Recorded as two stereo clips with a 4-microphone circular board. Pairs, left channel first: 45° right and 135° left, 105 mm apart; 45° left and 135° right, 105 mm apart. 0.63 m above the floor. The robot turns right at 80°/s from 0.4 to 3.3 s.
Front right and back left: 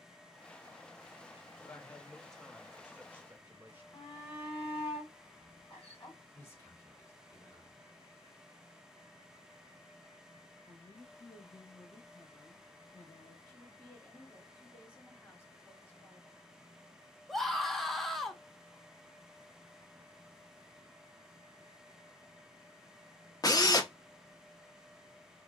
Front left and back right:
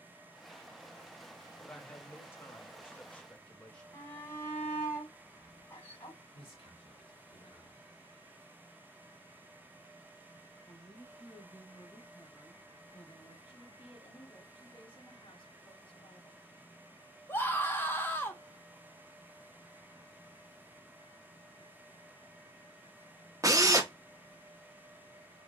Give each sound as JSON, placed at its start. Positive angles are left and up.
{"t": 1.6, "sound": "a man speaking", "azimuth_deg": -25, "distance_m": 0.8}
{"t": 3.9, "sound": "a shout", "azimuth_deg": -20, "distance_m": 2.5}
{"t": 6.3, "sound": "a man speaking", "azimuth_deg": 15, "distance_m": 2.5}
{"t": 10.7, "sound": "a woman speaking", "azimuth_deg": -25, "distance_m": 0.9}
{"t": 13.5, "sound": "a woman speaking", "azimuth_deg": 20, "distance_m": 1.5}
{"t": 17.3, "sound": "a scream", "azimuth_deg": 35, "distance_m": 0.7}
{"t": 23.4, "sound": "a drill", "azimuth_deg": -85, "distance_m": 0.7}